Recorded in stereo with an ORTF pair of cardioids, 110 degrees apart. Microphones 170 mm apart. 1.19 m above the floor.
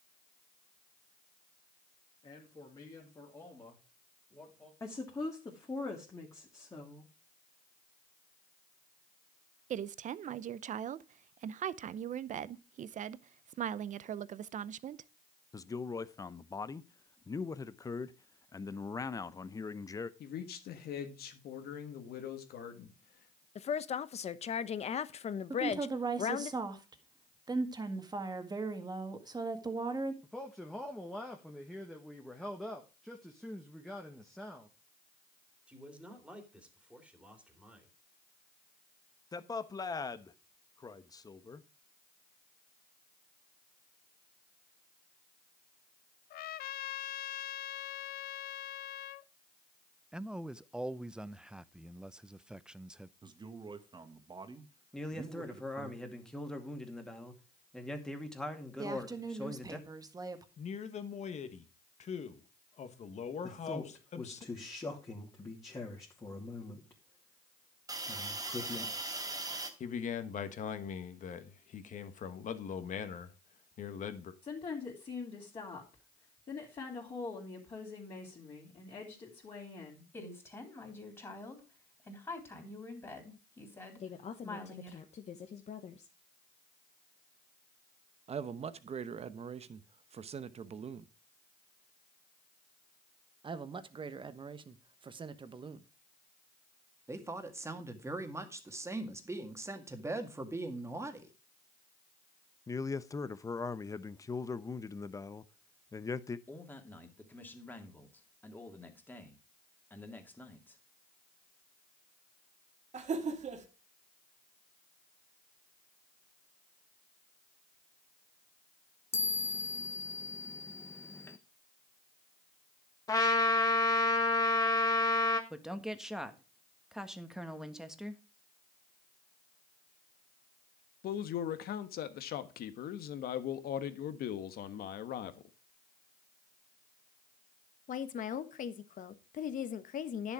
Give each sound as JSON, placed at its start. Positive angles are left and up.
{"t": 2.2, "sound": "a man speaking", "azimuth_deg": 25, "distance_m": 2.5}
{"t": 4.8, "sound": "a woman speaking", "azimuth_deg": 20, "distance_m": 2.0}
{"t": 9.7, "sound": "a woman speaking", "azimuth_deg": -50, "distance_m": 0.6}
{"t": 15.5, "sound": "a man speaking", "azimuth_deg": 20, "distance_m": 0.8}
{"t": 20.2, "sound": "a man speaking", "azimuth_deg": 65, "distance_m": 1.7}
{"t": 23.6, "sound": "a woman speaking", "azimuth_deg": 40, "distance_m": 0.9}
{"t": 25.5, "sound": "a woman speaking", "azimuth_deg": -25, "distance_m": 1.8}
{"t": 30.2, "sound": "a man speaking", "azimuth_deg": 0, "distance_m": 1.4}
{"t": 35.7, "sound": "a man speaking", "azimuth_deg": -5, "distance_m": 2.5}
{"t": 39.3, "sound": "a man speaking", "azimuth_deg": 20, "distance_m": 1.1}
{"t": 46.3, "sound": "a trumpet", "azimuth_deg": 65, "distance_m": 0.6}
{"t": 50.1, "sound": "a man speaking", "azimuth_deg": -5, "distance_m": 0.5}
{"t": 53.2, "sound": "a man speaking", "azimuth_deg": -25, "distance_m": 1.6}
{"t": 54.9, "sound": "a man speaking", "azimuth_deg": 5, "distance_m": 2.0}
{"t": 58.8, "sound": "a woman speaking", "azimuth_deg": -20, "distance_m": 1.7}
{"t": 60.6, "sound": "a man speaking", "azimuth_deg": 45, "distance_m": 1.6}
{"t": 63.4, "sound": "a man speaking", "azimuth_deg": 20, "distance_m": 2.5}
{"t": 67.9, "sound": "a hiss", "azimuth_deg": -20, "distance_m": 2.5}
{"t": 69.8, "sound": "a man speaking", "azimuth_deg": 50, "distance_m": 1.6}
{"t": 74.4, "sound": "a woman speaking", "azimuth_deg": 30, "distance_m": 3.5}
{"t": 80.1, "sound": "a woman speaking", "azimuth_deg": 15, "distance_m": 3.5}
{"t": 84.0, "sound": "a woman speaking", "azimuth_deg": 40, "distance_m": 1.1}
{"t": 88.3, "sound": "a man speaking", "azimuth_deg": -40, "distance_m": 0.9}
{"t": 93.4, "sound": "a man speaking", "azimuth_deg": -30, "distance_m": 1.1}
{"t": 97.1, "sound": "a woman speaking", "azimuth_deg": -15, "distance_m": 2.0}
{"t": 102.7, "sound": "a man speaking", "azimuth_deg": 20, "distance_m": 0.8}
{"t": 106.5, "sound": "a man speaking", "azimuth_deg": 10, "distance_m": 2.5}
{"t": 112.9, "sound": "laughter", "azimuth_deg": -45, "distance_m": 2.0}
{"t": 119.1, "sound": "a chime", "azimuth_deg": 15, "distance_m": 1.0}
{"t": 123.1, "sound": "a trumpet", "azimuth_deg": 20, "distance_m": 2.0}
{"t": 125.5, "sound": "a woman speaking", "azimuth_deg": -5, "distance_m": 1.4}
{"t": 131.0, "sound": "a man speaking", "azimuth_deg": 65, "distance_m": 1.3}
{"t": 137.9, "sound": "a woman speaking", "azimuth_deg": 50, "distance_m": 1.2}